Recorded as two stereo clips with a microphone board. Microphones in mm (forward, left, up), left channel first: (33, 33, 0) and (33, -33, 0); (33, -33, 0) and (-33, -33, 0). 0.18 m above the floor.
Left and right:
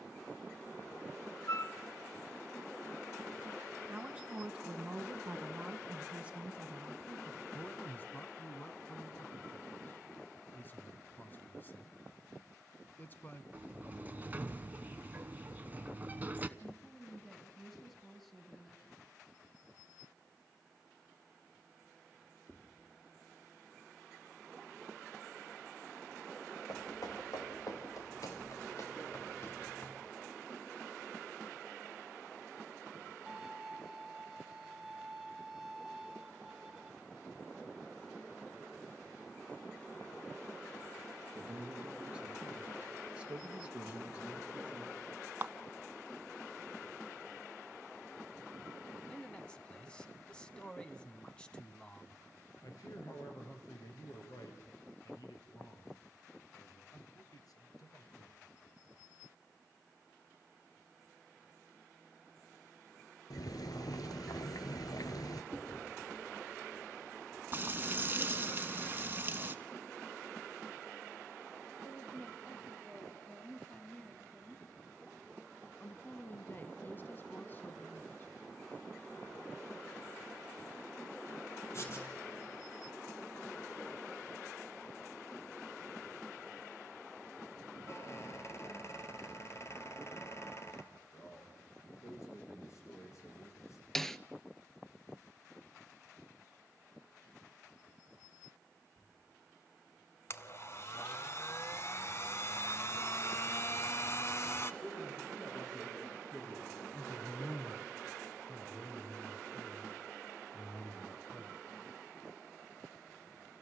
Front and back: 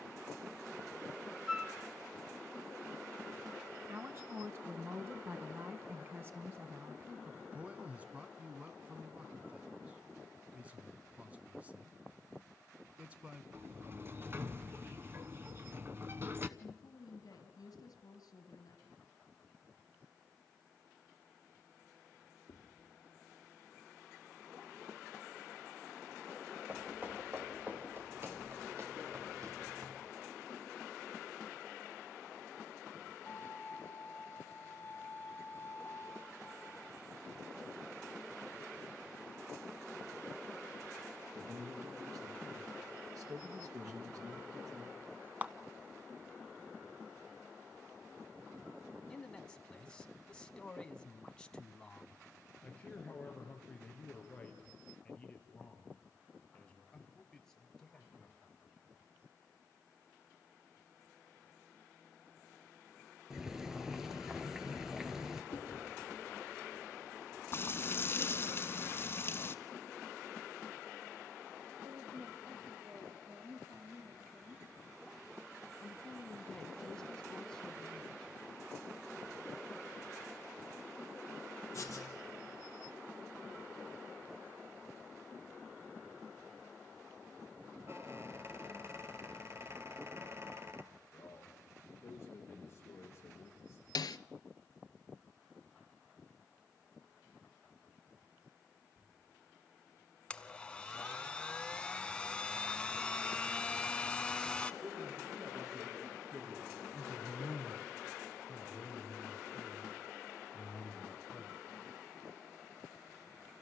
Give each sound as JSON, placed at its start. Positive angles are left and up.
{"t": 1.5, "sound": "a flute", "azimuth_deg": 90, "distance_m": 2.0}
{"t": 3.9, "sound": "a woman speaking", "azimuth_deg": -150, "distance_m": 1.9}
{"t": 7.5, "sound": "a man speaking", "azimuth_deg": 125, "distance_m": 1.3}
{"t": 13.5, "sound": "a sliding door", "azimuth_deg": -140, "distance_m": 1.0}
{"t": 16.6, "sound": "a woman speaking", "azimuth_deg": 5, "distance_m": 3.5}
{"t": 22.5, "sound": "writing", "azimuth_deg": 30, "distance_m": 5.0}
{"t": 26.7, "sound": "footsteps", "azimuth_deg": 110, "distance_m": 5.0}
{"t": 33.3, "sound": "a violin", "azimuth_deg": -15, "distance_m": 1.1}
{"t": 41.4, "sound": "a man speaking", "azimuth_deg": -160, "distance_m": 3.5}
{"t": 45.4, "sound": "a clap", "azimuth_deg": -130, "distance_m": 1.1}
{"t": 49.1, "sound": "a man speaking", "azimuth_deg": 45, "distance_m": 1.0}
{"t": 52.6, "sound": "a man speaking", "azimuth_deg": 70, "distance_m": 4.5}
{"t": 56.9, "sound": "a man speaking", "azimuth_deg": 80, "distance_m": 3.5}
{"t": 63.3, "sound": "boiling", "azimuth_deg": 100, "distance_m": 0.6}
{"t": 65.5, "sound": "chewing", "azimuth_deg": 35, "distance_m": 5.5}
{"t": 67.5, "sound": "frying", "azimuth_deg": -40, "distance_m": 1.1}
{"t": 71.8, "sound": "a woman speaking", "azimuth_deg": 155, "distance_m": 3.5}
{"t": 75.8, "sound": "a woman speaking", "azimuth_deg": 70, "distance_m": 1.2}
{"t": 81.7, "sound": "writing", "azimuth_deg": 45, "distance_m": 4.0}
{"t": 87.9, "sound": "a squeak", "azimuth_deg": 135, "distance_m": 2.0}
{"t": 90.9, "sound": "a man speaking", "azimuth_deg": 50, "distance_m": 7.5}
{"t": 94.0, "sound": "a snare drum", "azimuth_deg": 5, "distance_m": 0.7}
{"t": 99.0, "sound": "crumpling", "azimuth_deg": -165, "distance_m": 5.5}
{"t": 100.3, "sound": "a blender", "azimuth_deg": 70, "distance_m": 1.1}
{"t": 104.8, "sound": "a man speaking", "azimuth_deg": 165, "distance_m": 6.5}
{"t": 106.9, "sound": "a man speaking", "azimuth_deg": 50, "distance_m": 1.8}